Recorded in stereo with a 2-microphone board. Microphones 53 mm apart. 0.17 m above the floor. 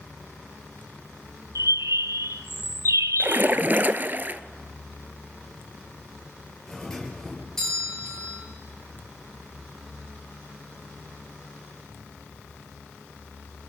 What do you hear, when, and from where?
1.6 s a bird: 75° right (ahead or behind), 1.1 m
3.2 s a splash: 40° right (ahead or behind), 0.7 m
6.7 s a doorbell: 10° left (ahead or behind), 4.5 m